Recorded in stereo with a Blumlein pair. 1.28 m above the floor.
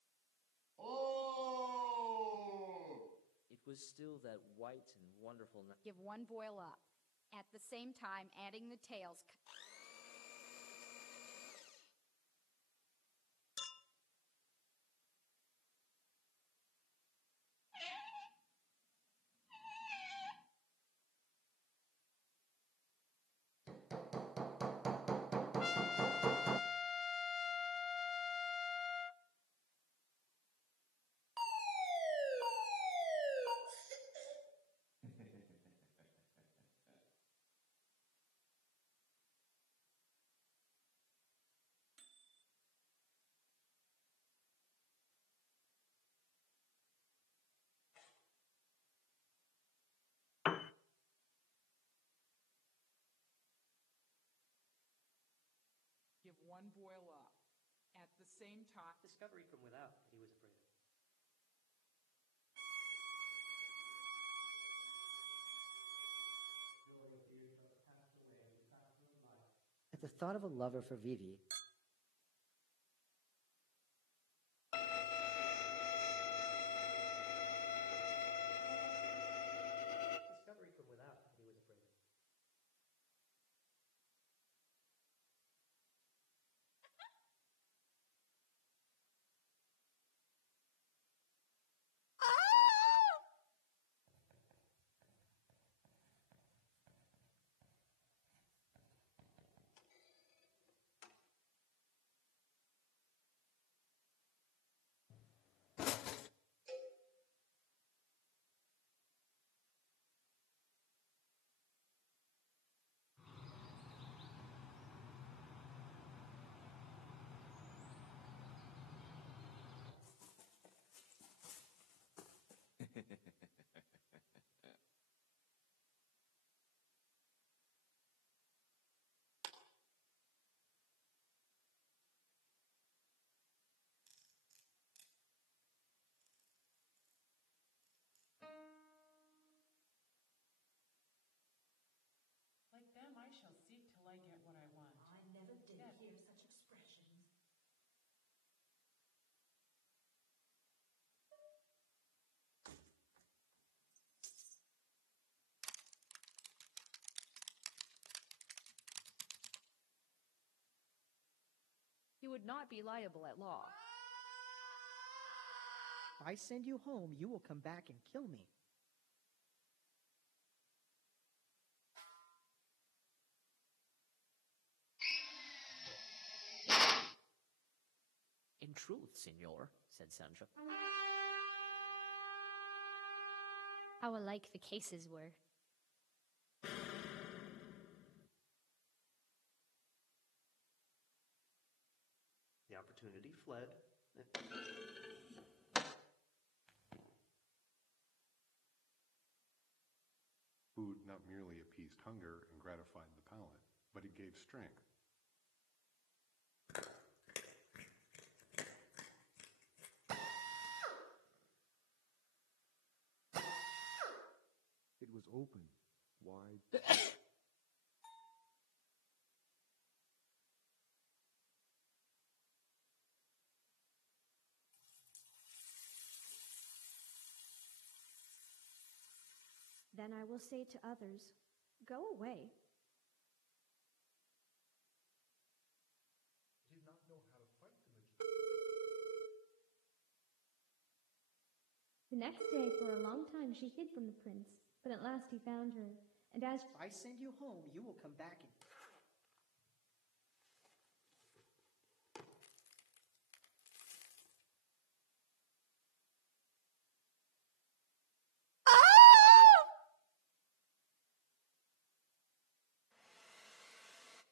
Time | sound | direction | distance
0.8 | a shout | 25° right | 9 m
3.5 | a man speaking | 50° left | 1.0 m
5.8 | a woman speaking | straight ahead | 0.7 m
9.5 | a blender | 40° left | 1.8 m
13.6 | a clink | 25° left | 1.1 m
17.7 | a squeak | 5° left | 0.6 m
23.7 | hammering | 15° right | 0.8 m
25.6 | a trumpet | 20° left | 0.5 m
31.4 | a fire alarm | 15° right | 8.5 m
33.7 | a baby crying | 45° right | 6 m
35.0 | laughter | 20° right | 7.5 m
42.0 | a microwave | 25° right | 1.4 m
47.9 | tearing paper | 25° left | 7 m
50.5 | a piano | 25° left | 0.6 m
56.2 | a woman speaking | 5° right | 2 m
59.0 | a man speaking | 40° right | 3 m
62.6 | a violin | 50° right | 6.5 m
66.8 | a man speaking | 65° right | 9.5 m
69.9 | a man speaking | 15° right | 1.1 m
71.5 | a clink | 65° right | 0.5 m
74.7 | a violin | 50° left | 2 m
80.3 | a man speaking | 25° left | 4.5 m
86.8 | a giggle | 45° left | 1.4 m
92.2 | a scream | 55° left | 0.7 m
94.1 | writing | 45° right | 7 m
99.8 | a clunk | 45° left | 4.5 m
105.1 | a pop | 35° left | 0.6 m
106.7 | a cowbell | 20° right | 7 m
113.2 | a bird | 15° left | 8 m
120.0 | running footsteps | 30° left | 5 m
122.8 | laughter | 50° left | 1.0 m
129.4 | a clap | 40° right | 3 m
134.1 | cutlery clinking | 25° right | 5.5 m
138.4 | a guitar | 5° right | 5 m
142.7 | a woman speaking | 40° left | 7 m
145.0 | a woman speaking | 65° right | 6.5 m
151.3 | dishes clattering | 45° right | 7 m
152.7 | keys jangling | 60° right | 1.0 m
155.6 | crushing | 25° right | 1.4 m
162.2 | a woman speaking | 40° left | 0.8 m
163.6 | a shout | 50° right | 7.5 m
166.2 | a man speaking | 35° right | 0.5 m
172.0 | a snare drum | 65° right | 3 m
175.0 | a drill | 10° left | 0.5 m
178.6 | a man speaking | 50° right | 0.7 m
180.6 | a trumpet | 70° right | 5.5 m
184.0 | a woman speaking | 10° right | 0.6 m
186.6 | an explosion | 35° left | 1.0 m
192.7 | a man speaking | 20° left | 3 m
194.3 | a clunk | 10° left | 1.4 m
196.7 | a crack | 15° right | 5.5 m
200.8 | a man speaking | 10° right | 2 m
206.7 | chewing | 45° left | 3.5 m
210.1 | a drill | 45° right | 5.5 m
215.0 | a man speaking | 50° right | 0.6 m
216.7 | a sneeze | 60° left | 0.6 m
218.0 | a bell | 15° left | 7 m
224.7 | a running tap | 65° left | 3 m
229.9 | a woman speaking | 35° right | 1.0 m
236.6 | a man speaking | 25° left | 7 m
238.2 | a phone ringing | 70° right | 1.8 m
242.1 | a woman speaking | 40° right | 1.6 m
246.7 | a man speaking | straight ahead | 3.5 m
248.6 | a zipper | 5° left | 3.5 m
252.3 | a crack | 60° left | 2.5 m
258.7 | a scream | 55° right | 0.8 m
262.9 | a hair dryer | straight ahead | 2 m